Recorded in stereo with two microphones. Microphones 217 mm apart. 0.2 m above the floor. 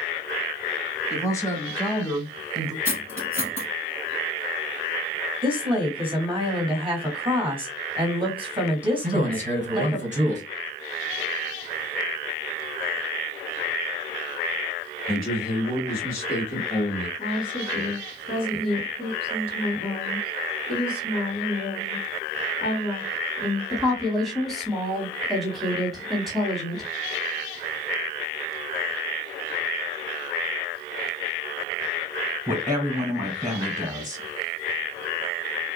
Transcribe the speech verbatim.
This lake is a mile and a half across and looks from a distance Everyone is heard of her like wonderful a... tools. Andrew Hayward is mistaken only. As he did, presently it creeps into my bones. It is small and warm. I like it. The population was small, educated, intelligent. What everyone in my family does.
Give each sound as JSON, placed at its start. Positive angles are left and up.
{"t": 1.1, "sound": "a woman speaking", "side_deg": 15, "distance_m": 2.0}
{"t": 2.9, "sound": "cutlery clinking", "side_deg": 70, "distance_m": 2.0}
{"t": 5.4, "sound": "a woman speaking", "side_deg": -25, "distance_m": 1.1}
{"t": 9.0, "sound": "a man speaking", "side_deg": -35, "distance_m": 1.4}
{"t": 15.1, "sound": "a man speaking", "side_deg": 40, "distance_m": 2.0}
{"t": 17.2, "sound": "a woman speaking", "side_deg": 40, "distance_m": 2.5}
{"t": 23.7, "sound": "a woman speaking", "side_deg": 0, "distance_m": 1.3}
{"t": 32.5, "sound": "a woman speaking", "side_deg": -15, "distance_m": 1.2}